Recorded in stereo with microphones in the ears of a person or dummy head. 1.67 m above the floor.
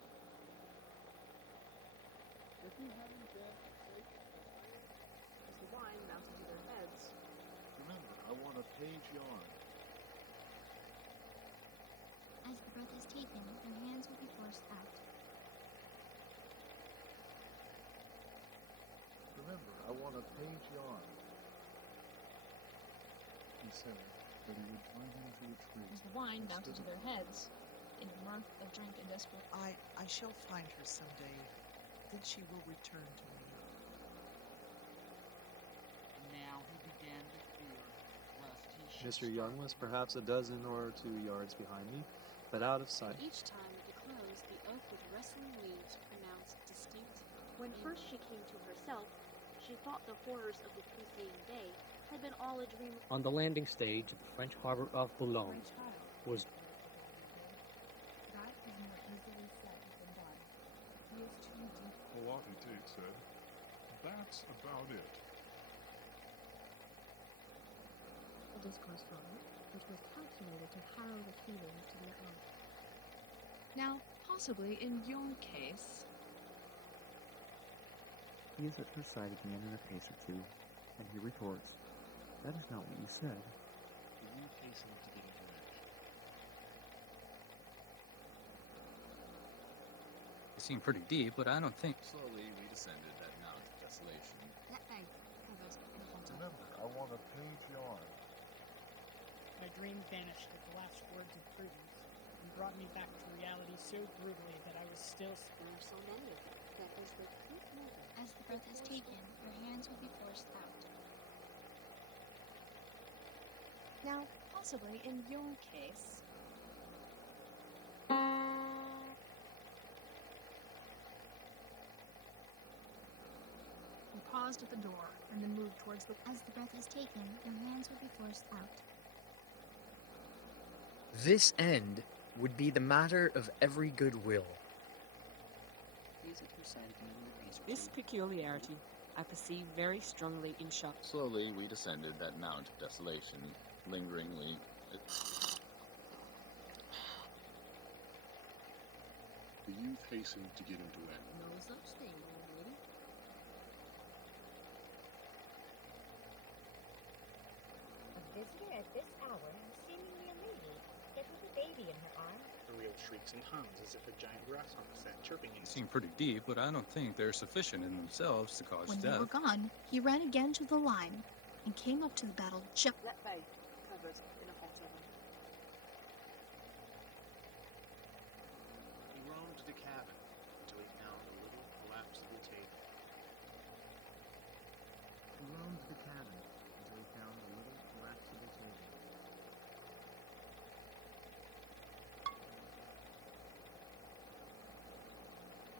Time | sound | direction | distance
2.6 | a woman speaking | 25° left (ahead or behind) | ?
5.5 | a woman speaking | 60° right (ahead or behind) | ?
7.8 | a man speaking | 70° right (ahead or behind) | ?
12.4 | a woman speaking | 65° left (ahead or behind) | ?
19.4 | a man speaking | 20° right (ahead or behind) | ?
23.6 | a man speaking | 55° right (ahead or behind) | ?
25.9 | a woman speaking | 25° left (ahead or behind) | ?
29.5 | a woman speaking | 60° left (ahead or behind) | ?
36.1 | a woman speaking | centre (ahead or behind) | ?
39.0 | a man speaking | 20° right (ahead or behind) | ?
43.0 | a woman speaking | 80° right | ?
47.6 | a woman speaking | 5° left (ahead or behind) | ?
53.1 | a man speaking | 15° left (ahead or behind) | ?
55.4 | a woman speaking | 60° left (ahead or behind) | ?
62.1 | a man speaking | 60° left (ahead or behind) | ?
68.5 | a woman speaking | 25° left (ahead or behind) | ?
73.8 | a woman speaking | 50° left (ahead or behind) | ?
78.6 | a man speaking | 20° left (ahead or behind) | ?
84.2 | a man speaking | 90° left | ?
90.6 | a man speaking | 60° left (ahead or behind) | ?
92.0 | a man speaking | 55° right (ahead or behind) | ?
94.7 | a woman speaking | 50° right (ahead or behind) | ?
96.3 | a man speaking | 20° left (ahead or behind) | ?
99.6 | a man speaking | 45° left (ahead or behind) | ?
105.6 | a woman speaking | 80° right | ?
108.2 | a woman speaking | 50° left (ahead or behind) | ?
114.0 | a woman speaking | 35° right (ahead or behind) | ?
118.1 | a piano | 30° left (ahead or behind) | ?
124.1 | a woman speaking | 60° right (ahead or behind) | ?
126.2 | a woman speaking | 60° right (ahead or behind) | ?
131.1 | a man speaking | 55° left (ahead or behind) | ?
136.2 | a man speaking | 50° left (ahead or behind) | ?
137.7 | a woman speaking | 25° right (ahead or behind) | ?
141.0 | a man speaking | 25° left (ahead or behind) | ?
145.1 | a gasp | 80° right | ?
149.7 | a man speaking | 70° right (ahead or behind) | ?
151.3 | a woman speaking | 60° left (ahead or behind) | ?
158.2 | a woman speaking | 45° left (ahead or behind) | ?
162.7 | a man speaking | 50° right (ahead or behind) | ?
165.6 | a man speaking | 60° left (ahead or behind) | ?
168.9 | a woman speaking | 65° left (ahead or behind) | ?
173.0 | a woman speaking | 20° left (ahead or behind) | ?
179.1 | a man speaking | 80° right | ?
185.4 | a man speaking | 20° right (ahead or behind) | ?
192.2 | dishes clattering | 65° right (ahead or behind) | ?